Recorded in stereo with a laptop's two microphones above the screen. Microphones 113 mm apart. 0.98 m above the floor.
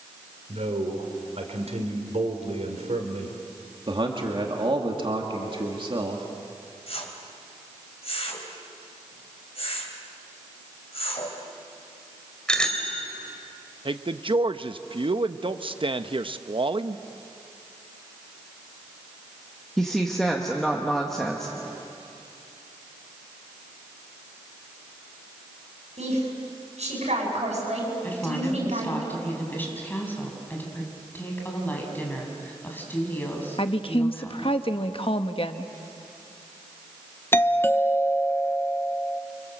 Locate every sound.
0.5 s a man speaking: 80° right, 3.5 m
3.9 s a man speaking: 50° right (ahead or behind), 2 m
6.9 s a whoosh: 65° left (ahead or behind), 3 m
12.5 s a bicycle bell: 10° left (ahead or behind), 3.5 m
13.8 s a man speaking: 50° right (ahead or behind), 0.9 m
19.8 s a woman speaking: 5° left (ahead or behind), 1.3 m
26.0 s a woman speaking: 85° right, 8.5 m
28.0 s a woman speaking: 15° left (ahead or behind), 6.5 m
33.6 s a woman speaking: 55° left (ahead or behind), 1.0 m
37.3 s a doorbell: 20° left (ahead or behind), 0.8 m